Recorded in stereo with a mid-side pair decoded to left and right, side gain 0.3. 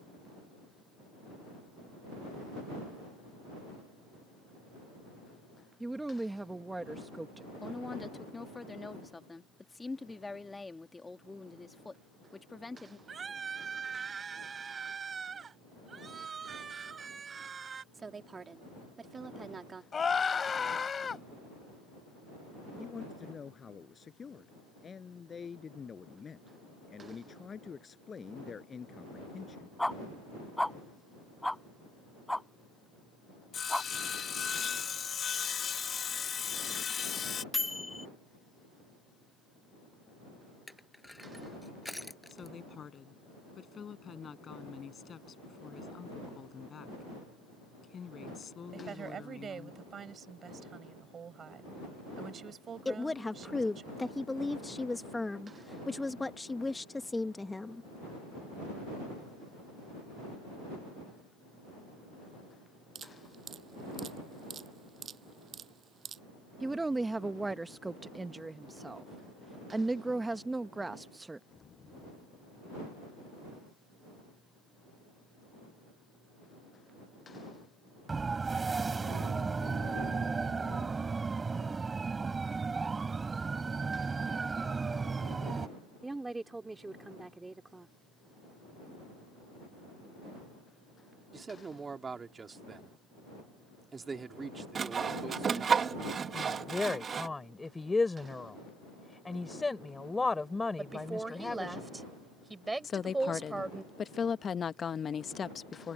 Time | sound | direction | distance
5.8 | a woman speaking | 20° right | ?
7.6 | a woman speaking | 30° left | ?
13.1 | a scream | 60° right | ?
17.9 | a woman speaking | 50° right | ?
19.9 | a scream | 55° left | ?
22.8 | a man speaking | 55° left | ?
29.8 | a dog barking | 10° left | ?
33.5 | sawing | 70° left | ?
37.5 | a microwave | 25° left | ?
40.7 | crushing | 15° left | ?
42.3 | a woman speaking | 65° left | ?
48.7 | a woman speaking | 70° right | ?
52.9 | a woman speaking | 25° left | ?
63.0 | dripping | 70° right | ?
66.6 | a woman speaking | 30° right | ?
71.5 | an explosion | 55° left | ?
78.1 | a siren | 45° right | ?
86.0 | a woman speaking | 30° right | ?
91.3 | a man speaking | 50° right | ?
94.8 | sawing | 65° right | ?
96.3 | a woman speaking | 30° left | ?
100.8 | a woman speaking | 25° right | ?
102.8 | a woman speaking | 65° left | ?